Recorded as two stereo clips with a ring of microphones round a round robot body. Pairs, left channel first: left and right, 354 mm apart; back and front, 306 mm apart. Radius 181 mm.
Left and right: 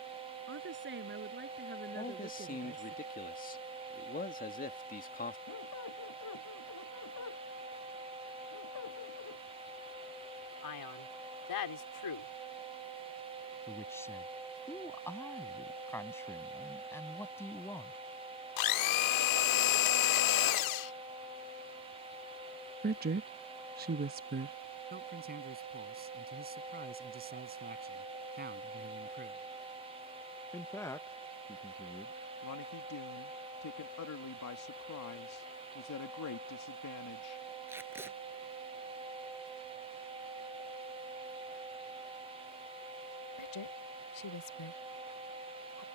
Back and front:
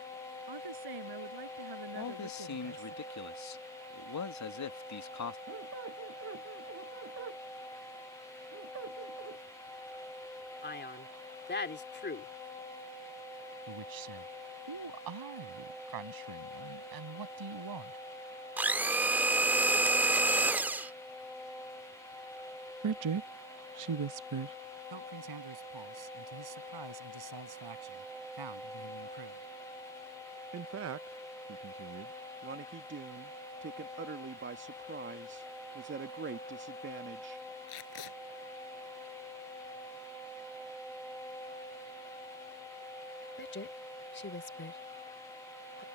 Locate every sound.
0.5 s a woman speaking: 30° right; by 3.0 s 20° right
1.9 s a man speaking: 155° left
5.5 s a squeak: 40° left
10.6 s a man speaking: 125° left
13.7 s a man speaking: 5° left
18.6 s a blender: 85° left
22.8 s a woman speaking: 25° right
24.9 s a man speaking: 25° right
30.5 s a man speaking: 10° left
32.4 s a man speaking: 50° left
37.7 s tape being pulled: 175° right
43.4 s a woman speaking: 125° left